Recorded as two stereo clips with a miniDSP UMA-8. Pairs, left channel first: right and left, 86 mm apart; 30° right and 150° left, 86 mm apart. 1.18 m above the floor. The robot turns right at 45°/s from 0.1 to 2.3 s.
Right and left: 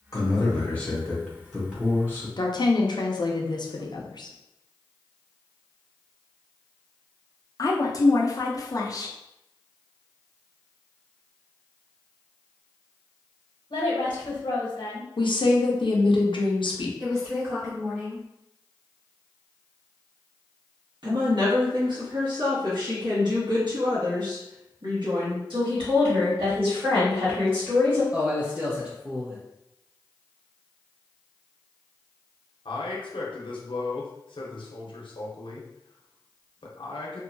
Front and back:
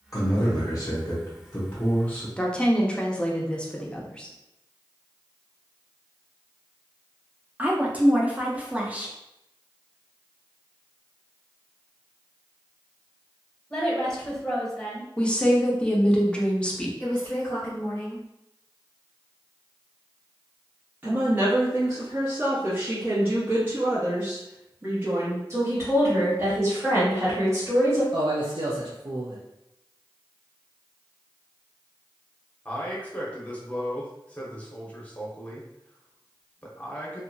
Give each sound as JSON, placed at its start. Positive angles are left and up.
{"t": 0.1, "sound": "a man speaking", "azimuth_deg": -60, "distance_m": 0.8}
{"t": 2.4, "sound": "a woman speaking", "azimuth_deg": -105, "distance_m": 0.5}
{"t": 7.6, "sound": "a woman speaking", "azimuth_deg": -135, "distance_m": 0.6}
{"t": 13.7, "sound": "a woman speaking", "azimuth_deg": -110, "distance_m": 1.0}
{"t": 15.2, "sound": "a woman speaking", "azimuth_deg": -110, "distance_m": 0.6}
{"t": 17.0, "sound": "a woman speaking", "azimuth_deg": 35, "distance_m": 1.4}
{"t": 21.0, "sound": "a woman speaking", "azimuth_deg": 85, "distance_m": 1.1}
{"t": 25.5, "sound": "a woman speaking", "azimuth_deg": 90, "distance_m": 1.7}
{"t": 28.1, "sound": "a man speaking", "azimuth_deg": 165, "distance_m": 0.5}
{"t": 32.6, "sound": "a man speaking", "azimuth_deg": -105, "distance_m": 0.8}